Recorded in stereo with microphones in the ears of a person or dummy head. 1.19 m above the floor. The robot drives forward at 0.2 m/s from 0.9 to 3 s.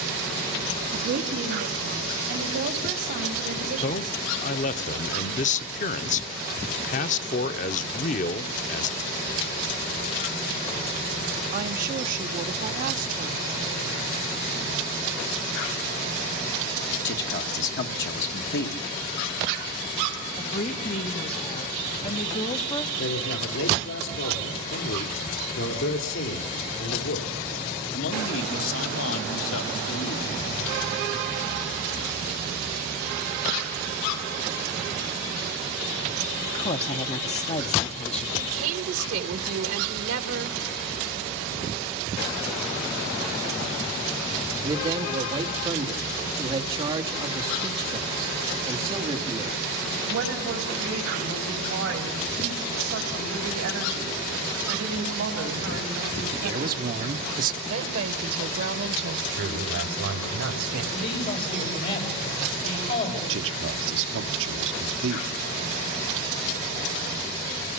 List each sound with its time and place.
0.9 s a woman speaking: 75° right (ahead or behind), 1.9 m; by 4.2 s 65° right (ahead or behind), 2 m
3.8 s a man speaking: 40° left (ahead or behind), 0.6 m
11.5 s a woman speaking: 40° right (ahead or behind), 0.7 m
17.0 s a man speaking: 60° left (ahead or behind), 1.2 m
20.4 s a woman speaking: 30° left (ahead or behind), 1.2 m
23.0 s a man speaking: 75° left (ahead or behind), 3 m
27.9 s a man speaking: 80° left, 2 m
36.4 s a woman speaking: 35° left (ahead or behind), 0.9 m
38.4 s a woman speaking: 70° right (ahead or behind), 1.4 m
44.6 s a man speaking: 30° right (ahead or behind), 1.6 m
50.0 s a woman speaking: 75° right (ahead or behind), 3 m
56.3 s a man speaking: 40° right (ahead or behind), 0.9 m
57.7 s a woman speaking: 70° right (ahead or behind), 0.8 m
59.3 s a man speaking: 65° right (ahead or behind), 3 m
60.9 s a man speaking: 45° left (ahead or behind), 6 m
63.3 s a man speaking: 85° right, 2.5 m